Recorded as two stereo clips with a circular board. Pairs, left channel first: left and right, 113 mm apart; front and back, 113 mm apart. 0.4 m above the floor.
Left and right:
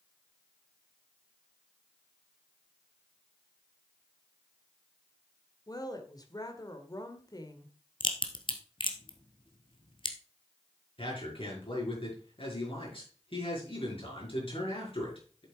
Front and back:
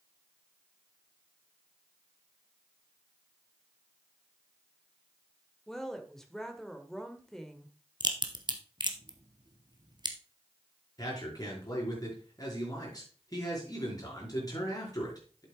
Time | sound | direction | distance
5.7 | a woman speaking | 85° left | 1.5 m
8.0 | a crack | 130° left | 1.4 m
11.0 | a man speaking | 55° left | 5.5 m